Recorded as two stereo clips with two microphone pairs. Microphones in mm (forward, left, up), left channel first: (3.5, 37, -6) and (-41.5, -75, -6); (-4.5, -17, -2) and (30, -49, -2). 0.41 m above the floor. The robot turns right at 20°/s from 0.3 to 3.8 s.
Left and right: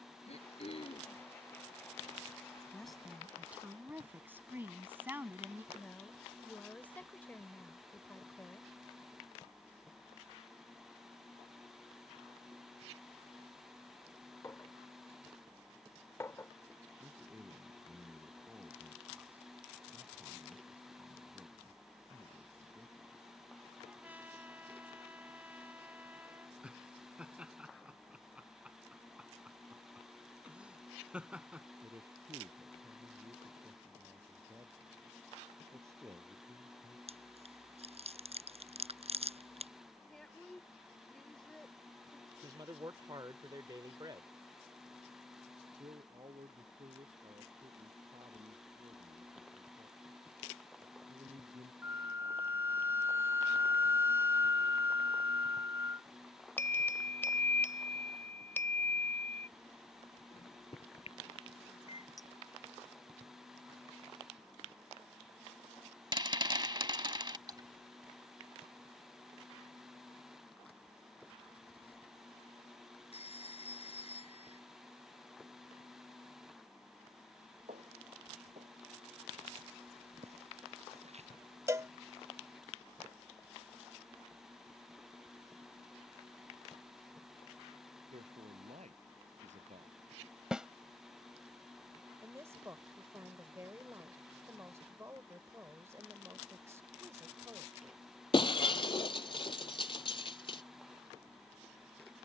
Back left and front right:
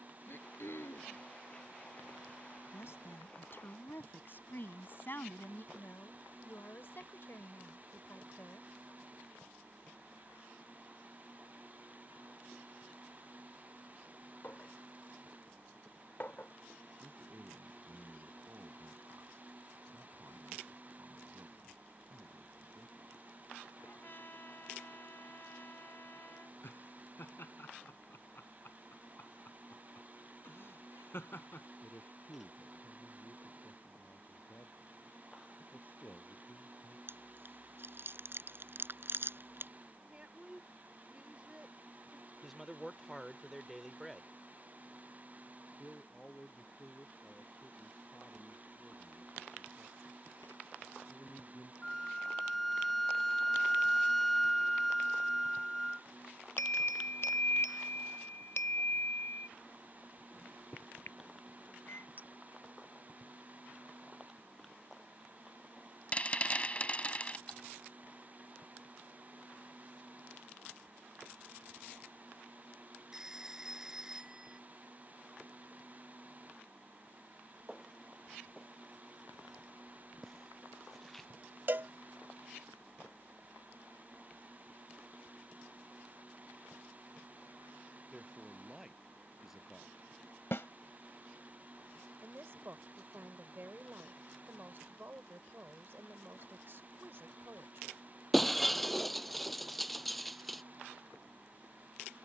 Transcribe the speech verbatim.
Just then a terrific scream sounded in the air. "Well, you are a secretary now," replied Clara. Mister Alien eliminated all obstacles. That part insisted on his working, and it was successful. It is true that having you successful life is bad for you, but still we couldn't help it. Can't we use it? Whose mother worked hard for their daily bread. Still, all were distinguished by a certain quality worthy of the conception. A tiny dim... Therefore, life is above. In this book we find the very life, the most vulgar prose, and the most exquisite poetry.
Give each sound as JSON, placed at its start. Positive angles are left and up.
{"t": 0.3, "sound": "throat clearing", "azimuth_deg": 100}
{"t": 2.7, "sound": "a woman speaking", "azimuth_deg": 155}
{"t": 5.7, "sound": "a woman speaking", "azimuth_deg": 145}
{"t": 14.4, "sound": "a clink", "azimuth_deg": 125}
{"t": 17.0, "sound": "a man speaking", "azimuth_deg": -35}
{"t": 23.8, "sound": "a trumpet", "azimuth_deg": 175}
{"t": 26.6, "sound": "laughter", "azimuth_deg": 170}
{"t": 31.8, "sound": "a man speaking", "azimuth_deg": -175}
{"t": 37.1, "sound": "chewing", "azimuth_deg": -80}
{"t": 40.1, "sound": "a woman speaking", "azimuth_deg": -10}
{"t": 42.4, "sound": "a man speaking", "azimuth_deg": -130}
{"t": 45.6, "sound": "a man speaking", "azimuth_deg": -155}
{"t": 51.8, "sound": "a flute", "azimuth_deg": -140}
{"t": 56.6, "sound": "a bell", "azimuth_deg": 140}
{"t": 60.3, "sound": "a microwave", "azimuth_deg": 105}
{"t": 62.2, "sound": "a clink", "azimuth_deg": 10}
{"t": 66.1, "sound": "a rattle", "azimuth_deg": -160}
{"t": 67.5, "sound": "a splash", "azimuth_deg": -160}
{"t": 73.1, "sound": "a phone ringing", "azimuth_deg": 35}
{"t": 77.7, "sound": "footsteps", "azimuth_deg": -130}
{"t": 81.7, "sound": "a cowbell", "azimuth_deg": -55}
{"t": 88.1, "sound": "a man speaking", "azimuth_deg": -125}
{"t": 90.5, "sound": "a snare drum", "azimuth_deg": 165}
{"t": 92.2, "sound": "a woman speaking", "azimuth_deg": -50}
{"t": 98.3, "sound": "breaking glass", "azimuth_deg": 45}